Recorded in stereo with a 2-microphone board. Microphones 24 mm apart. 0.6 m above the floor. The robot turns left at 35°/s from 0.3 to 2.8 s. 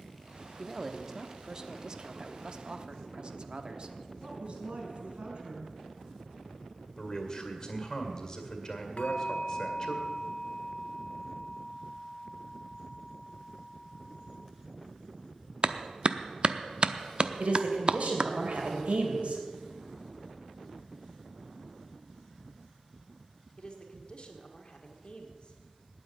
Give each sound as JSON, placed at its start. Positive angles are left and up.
{"t": 0.6, "sound": "a man speaking", "azimuth_deg": -5, "distance_m": 1.0}
{"t": 4.2, "sound": "a woman speaking", "side_deg": -50, "distance_m": 4.0}
{"t": 7.0, "sound": "a man speaking", "side_deg": 30, "distance_m": 2.0}
{"t": 9.0, "sound": "a bell", "side_deg": 55, "distance_m": 0.7}
{"t": 15.6, "sound": "a clap", "side_deg": -45, "distance_m": 0.6}
{"t": 17.4, "sound": "a man speaking", "side_deg": -65, "distance_m": 3.0}
{"t": 23.6, "sound": "a man speaking", "side_deg": 45, "distance_m": 1.9}